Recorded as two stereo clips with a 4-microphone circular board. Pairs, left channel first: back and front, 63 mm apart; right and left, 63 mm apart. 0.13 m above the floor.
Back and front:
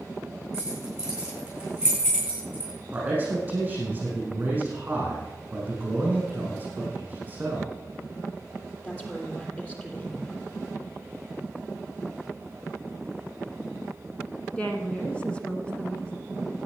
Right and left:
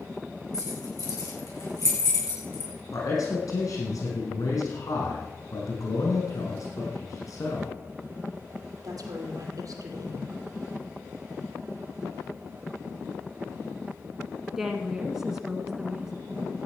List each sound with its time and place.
0.5 s keys jangling: 80° right, 7.5 m; by 2.7 s 75° right, 8 m
2.9 s a man speaking: 65° right, 5 m
8.8 s a woman speaking: 110° left, 3 m
14.6 s a woman speaking: 165° left, 1.7 m